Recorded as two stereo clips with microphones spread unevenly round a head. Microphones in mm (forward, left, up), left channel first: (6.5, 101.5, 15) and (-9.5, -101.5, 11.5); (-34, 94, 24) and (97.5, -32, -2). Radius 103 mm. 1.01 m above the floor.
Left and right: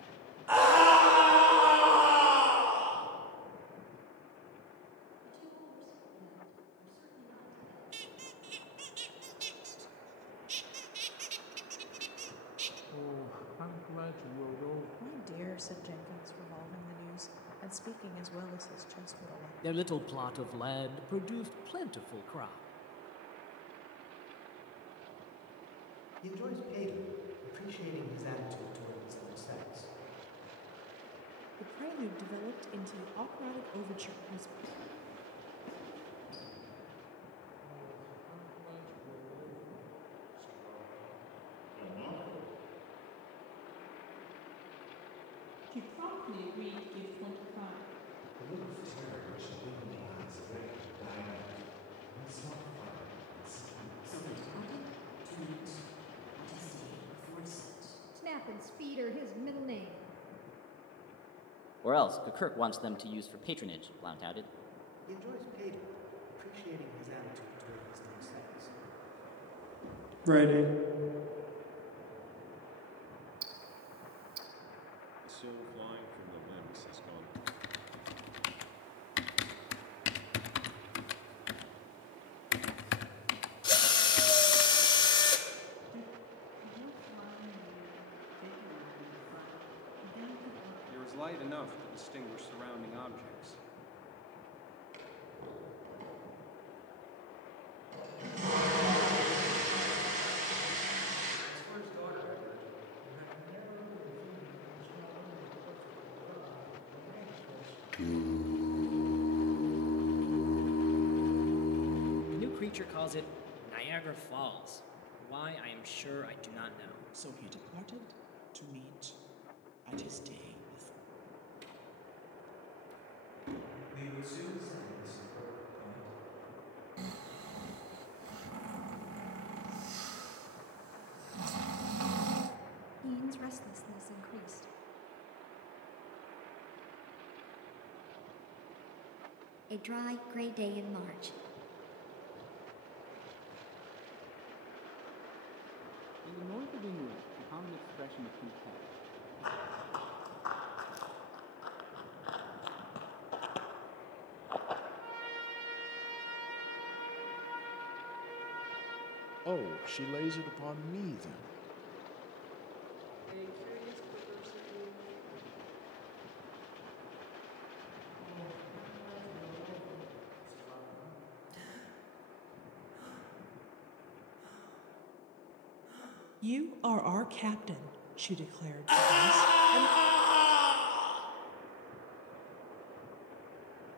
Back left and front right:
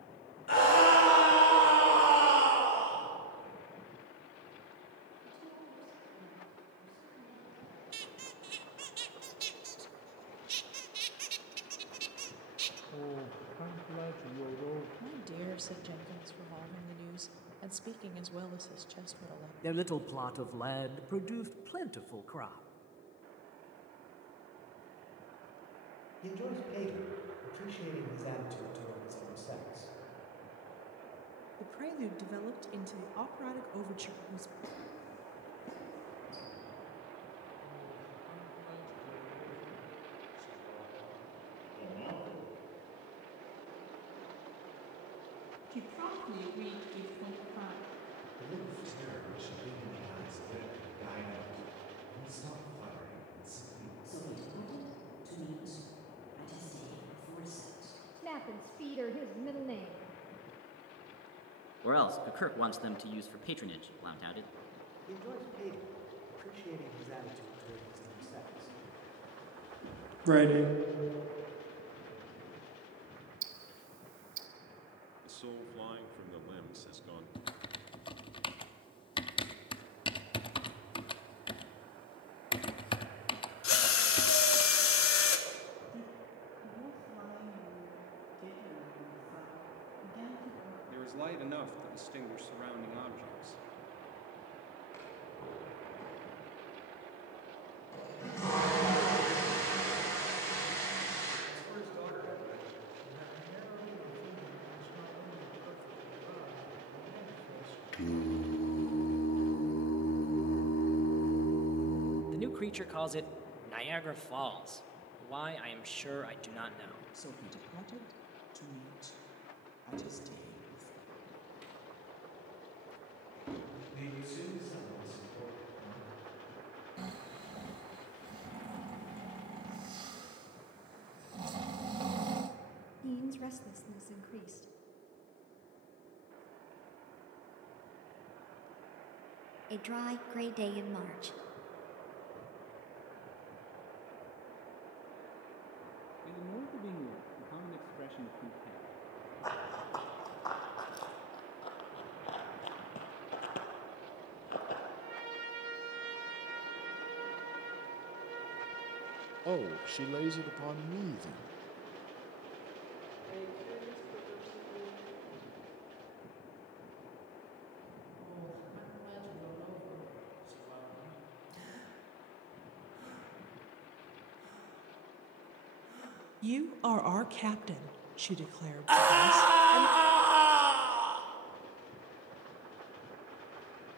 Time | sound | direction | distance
0.5 | a scream | 175° right | 3.5 m
5.2 | a woman speaking | 110° right | 7.5 m
7.9 | a squeak | 60° right | 0.7 m
12.9 | a man speaking | 85° left | 0.9 m
15.0 | a woman speaking | 10° left | 1.2 m
19.6 | a man speaking | 65° left | 0.7 m
26.2 | a man speaking | 85° left | 4 m
31.6 | a woman speaking | 45° right | 1.5 m
34.6 | a squeak | 65° left | 9.5 m
37.6 | a man speaking | 30° right | 4.5 m
41.8 | a man speaking | 100° left | 9 m
45.7 | a woman speaking | 40° right | 2 m
48.4 | a man speaking | 15° left | 4.5 m
54.0 | a woman speaking | 105° left | 3 m
58.1 | a woman speaking | 140° right | 0.9 m
61.8 | a man speaking | 155° left | 0.9 m
65.1 | a man speaking | 130° right | 2.5 m
67.7 | writing | 65° right | 1.5 m
73.4 | ticking | 50° right | 1.5 m
75.2 | a man speaking | 60° right | 1.2 m
77.3 | typing on a keyboard | 85° left | 0.6 m
83.6 | a drill | 155° left | 1.3 m
85.9 | a man speaking | 115° right | 2 m
90.9 | a man speaking | 5° right | 1.7 m
94.9 | a toilet flushing | 145° right | 5 m
101.5 | a man speaking | 80° right | 4.5 m
103.4 | a man speaking | 45° right | 4.5 m
107.9 | singing | 125° left | 1.9 m
112.3 | a man speaking | 45° left | 1.1 m
117.1 | a woman speaking | 150° right | 1.4 m
119.9 | a cupboard door | 125° right | 3 m
123.9 | a man speaking | 120° left | 5.5 m
127.0 | snoring | 110° right | 0.6 m
133.0 | a woman speaking | 90° left | 1.7 m
139.7 | a woman speaking | 65° right | 1.2 m
146.2 | a man speaking | 165° right | 0.7 m
149.4 | running footsteps | 65° left | 4 m
154.9 | a trumpet | 90° right | 8.5 m
159.4 | a man speaking | straight ahead | 0.6 m
163.3 | a woman speaking | 125° right | 3 m
168.2 | a man speaking | 10° left | 7.5 m
171.5 | a gasp | 115° right | 4 m
176.4 | a woman speaking | 55° right | 0.8 m
178.9 | a scream | 35° left | 1.8 m